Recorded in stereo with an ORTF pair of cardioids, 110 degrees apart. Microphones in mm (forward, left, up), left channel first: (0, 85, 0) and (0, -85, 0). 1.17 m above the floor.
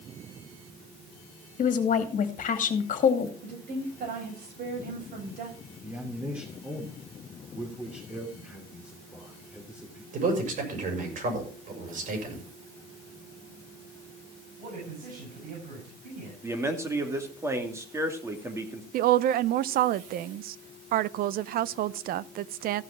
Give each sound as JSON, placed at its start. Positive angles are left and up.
{"t": 1.6, "sound": "a woman speaking", "azimuth_deg": 50, "distance_m": 2.5}
{"t": 3.4, "sound": "a woman speaking", "azimuth_deg": -65, "distance_m": 7.5}
{"t": 5.8, "sound": "a man speaking", "azimuth_deg": -10, "distance_m": 3.0}
{"t": 10.1, "sound": "a man speaking", "azimuth_deg": -55, "distance_m": 6.5}
{"t": 14.6, "sound": "a man speaking", "azimuth_deg": -55, "distance_m": 7.5}
{"t": 16.4, "sound": "a man speaking", "azimuth_deg": -15, "distance_m": 2.5}
{"t": 18.9, "sound": "a woman speaking", "azimuth_deg": -65, "distance_m": 0.6}